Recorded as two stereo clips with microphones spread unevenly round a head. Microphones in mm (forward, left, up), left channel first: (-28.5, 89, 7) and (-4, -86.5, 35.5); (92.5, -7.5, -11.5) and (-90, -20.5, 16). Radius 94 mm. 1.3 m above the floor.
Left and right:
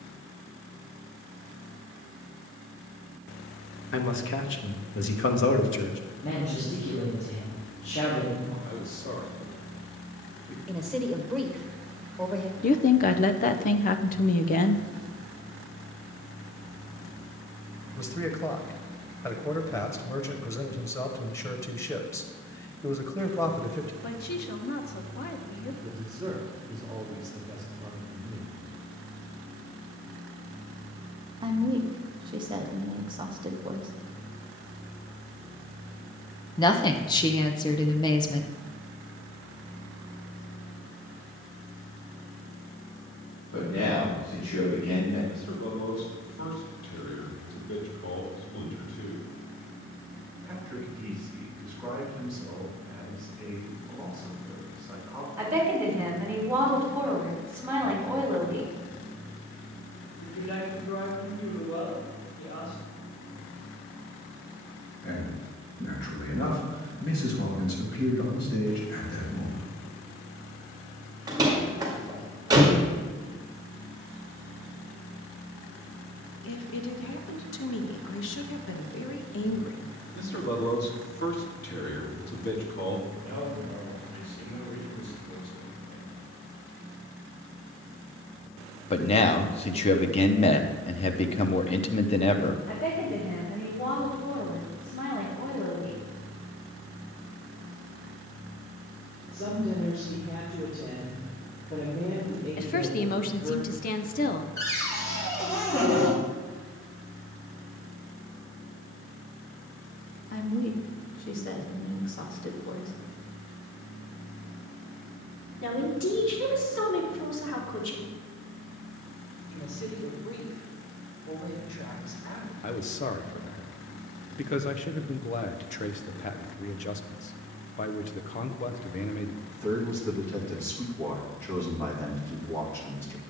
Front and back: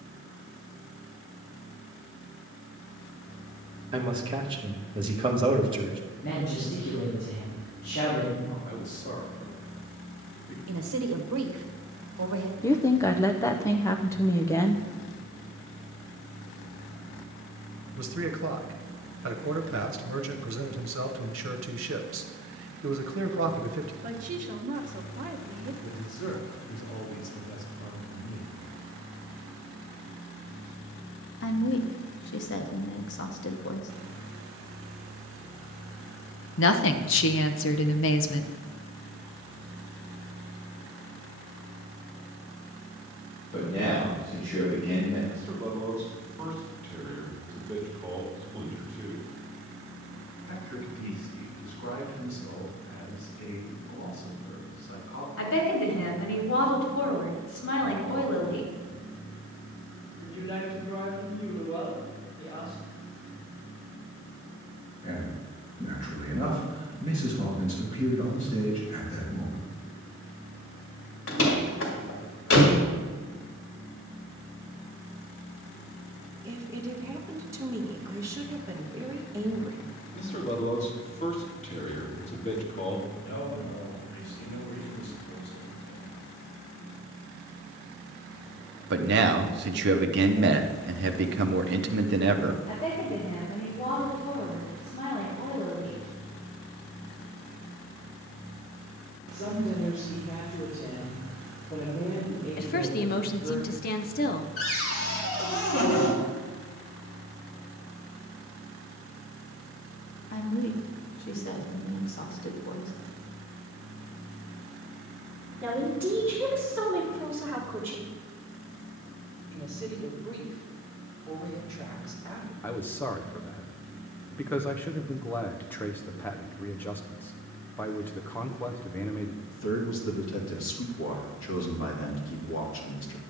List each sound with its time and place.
3.9 s a man speaking: 115° left, 1.2 m
6.2 s a man speaking: 45° left, 2.5 m
8.7 s a man speaking: 55° left, 2.5 m
10.7 s a woman speaking: 175° right, 1.0 m
12.6 s a woman speaking: 70° left, 0.6 m
17.9 s a man speaking: 165° left, 1.2 m
24.0 s a woman speaking: 130° left, 1.0 m
25.8 s a man speaking: 10° right, 2.5 m
31.4 s a woman speaking: 15° right, 1.0 m
36.6 s a woman speaking: 30° left, 0.8 m
43.5 s a man speaking: 70° left, 4 m
45.3 s a man speaking: 100° left, 4 m
50.4 s a man speaking: 5° left, 4 m
55.4 s a woman speaking: straight ahead, 3 m
60.2 s a woman speaking: 75° left, 3.5 m
65.0 s a man speaking: 60° left, 4.5 m
71.3 s a door slam: 10° right, 1.9 m
76.4 s a woman speaking: 110° left, 1.3 m
80.1 s a man speaking: 60° left, 1.9 m
83.2 s a man speaking: 35° left, 4.5 m
88.9 s a man speaking: 150° left, 0.9 m
92.7 s a woman speaking: 60° left, 1.6 m
99.3 s a woman speaking: 55° left, 3 m
102.6 s a woman speaking: 50° left, 0.5 m
104.6 s a cupboard door: 20° left, 1.8 m
110.3 s a woman speaking: 50° left, 1.6 m
115.6 s a woman speaking: 105° left, 3.5 m
119.5 s a woman speaking: 80° left, 3 m
122.6 s a man speaking: 75° left, 0.7 m
129.5 s a man speaking: 20° left, 2.0 m